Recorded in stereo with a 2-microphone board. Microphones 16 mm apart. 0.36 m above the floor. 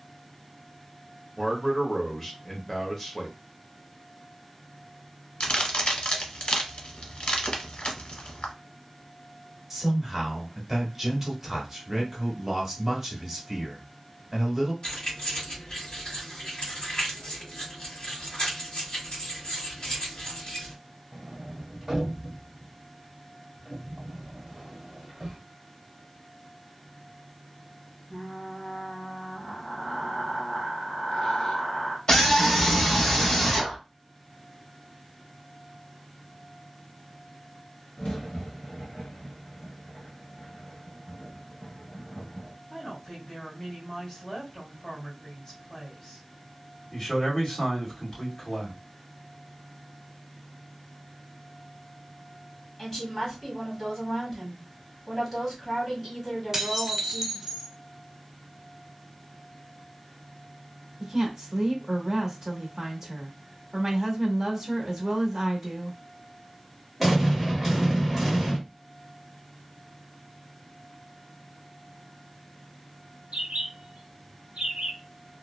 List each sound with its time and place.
1.4 s a man speaking: 15° left (ahead or behind), 1.0 m
5.4 s a crack: 85° left, 0.7 m
9.7 s a man speaking: 15° right (ahead or behind), 1.0 m
14.8 s keys jangling: 40° left (ahead or behind), 1.6 m
21.1 s a sliding door: 25° right (ahead or behind), 1.2 m
28.1 s frying: 55° left (ahead or behind), 1.5 m
32.1 s a scream: 25° left (ahead or behind), 1.4 m
38.0 s a crack: 55° left (ahead or behind), 1.8 m
42.7 s a woman speaking: 10° left (ahead or behind), 2.0 m
46.9 s a man speaking: 15° left (ahead or behind), 1.8 m
52.8 s a woman speaking: 5° left (ahead or behind), 1.9 m
56.5 s dishes clattering: 15° right (ahead or behind), 0.6 m
61.0 s a woman speaking: 20° right (ahead or behind), 0.8 m
67.0 s an explosion: centre (ahead or behind), 1.2 m
73.3 s a bird: 80° right, 0.7 m